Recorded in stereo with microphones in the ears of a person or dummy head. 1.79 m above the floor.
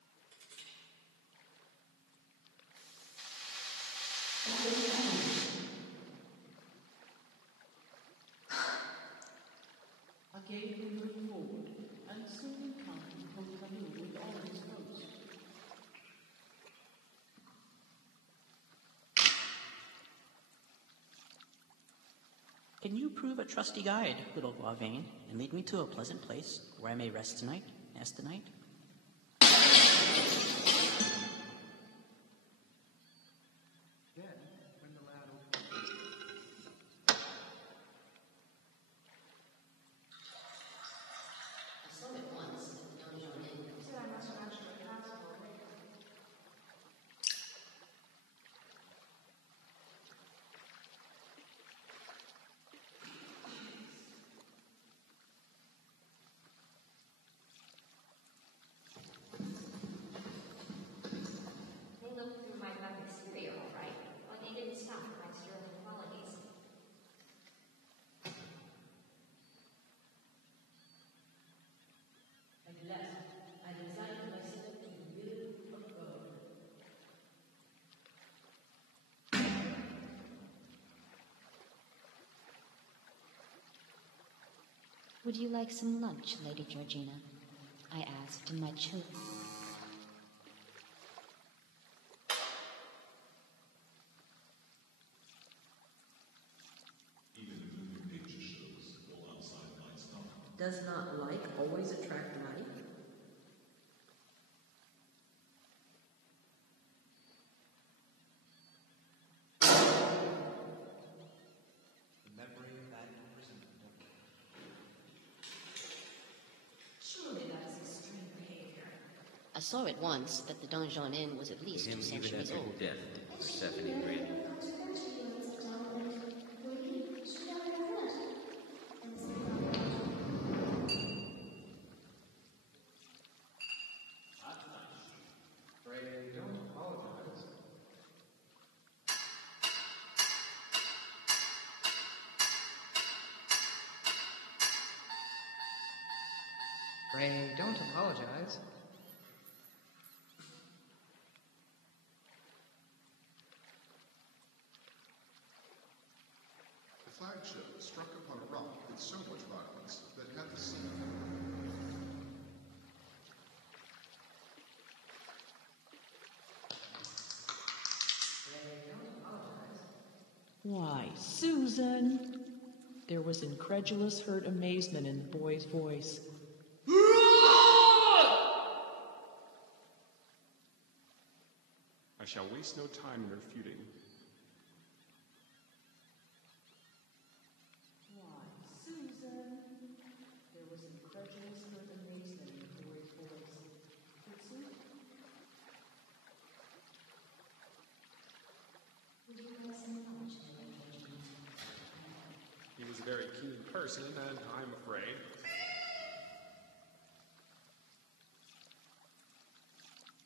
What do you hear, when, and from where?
0.3 s crushing: 50° right (ahead or behind), 7 m
2.8 s keys jangling: 5° right (ahead or behind), 2.5 m
4.5 s a cough: 15° right (ahead or behind), 7 m
8.5 s breathing: 80° left, 1.0 m
10.3 s a woman speaking: 15° right (ahead or behind), 2.5 m
15.9 s a gasp: 25° right (ahead or behind), 3 m
19.2 s a camera shutter: 40° right (ahead or behind), 1.0 m
22.8 s a man speaking: 40° right (ahead or behind), 0.5 m
29.4 s breaking glass: 40° left (ahead or behind), 2 m
31.0 s a guitar: 45° left (ahead or behind), 2.5 m
34.1 s a man speaking: 65° left (ahead or behind), 1.4 m
35.5 s a clunk: 60° right (ahead or behind), 0.7 m
40.1 s a running tap: 50° right (ahead or behind), 4 m
41.8 s a woman speaking: centre (ahead or behind), 5.5 m
43.8 s a woman speaking: 40° right (ahead or behind), 3 m
47.2 s dripping: 50° left (ahead or behind), 1.0 m
53.0 s throat clearing: 75° right (ahead or behind), 3 m
59.0 s running footsteps: 35° right (ahead or behind), 4.5 m; by 61.8 s 15° right (ahead or behind), 3.5 m
62.0 s a woman speaking: 10° right (ahead or behind), 5 m
67.2 s a rattle: 15° right (ahead or behind), 2.0 m
72.7 s a woman speaking: 45° right (ahead or behind), 6 m
79.3 s a thud: 5° right (ahead or behind), 3.5 m
85.2 s a woman speaking: 30° right (ahead or behind), 0.6 m
89.1 s a buzzer: 65° right (ahead or behind), 1.9 m
92.3 s breaking glass: 50° right (ahead or behind), 2.5 m
97.3 s a man speaking: 50° right (ahead or behind), 5.5 m
100.6 s a woman speaking: 65° right (ahead or behind), 1.1 m
109.6 s a door slam: 50° right (ahead or behind), 3.5 m
112.2 s a man speaking: 35° right (ahead or behind), 2 m
114.0 s keys jangling: 10° right (ahead or behind), 5.5 m
117.0 s a woman speaking: 65° right (ahead or behind), 6.5 m
119.5 s a woman speaking: 40° right (ahead or behind), 0.6 m
121.7 s a man speaking: 60° left (ahead or behind), 1.0 m
123.3 s a woman speaking: 20° left (ahead or behind), 6 m
129.2 s snoring: 55° left (ahead or behind), 2.5 m
130.9 s a clink: 60° right (ahead or behind), 4.5 m
134.4 s a man speaking: 20° left (ahead or behind), 3.5 m
135.8 s a man speaking: 20° right (ahead or behind), 3.5 m
139.1 s ticking: 35° right (ahead or behind), 1.7 m
145.1 s an alarm clock: 15° right (ahead or behind), 1.7 m
147.1 s a man speaking: 55° left (ahead or behind), 0.8 m
148.9 s a rattle: 50° right (ahead or behind), 6 m
150.4 s a snare drum: 65° left (ahead or behind), 2.5 m
157.1 s a man speaking: 75° right (ahead or behind), 1.5 m
160.4 s a microwave: 65° right (ahead or behind), 4.5 m
166.7 s a crack: 25° left (ahead or behind), 1.5 m
168.4 s a man speaking: 75° right (ahead or behind), 7 m
170.6 s a woman speaking: 40° left (ahead or behind), 0.6 m
176.9 s a shout: 50° right (ahead or behind), 1.0 m
182.2 s a man speaking: 85° right, 0.6 m
188.1 s a woman speaking: 20° left (ahead or behind), 2.5 m
199.3 s a woman speaking: 65° left (ahead or behind), 4 m
201.2 s a microwave: 70° right (ahead or behind), 7 m
202.8 s a man speaking: 45° right (ahead or behind), 1.0 m
205.4 s a cat meowing: 45° right (ahead or behind), 4.5 m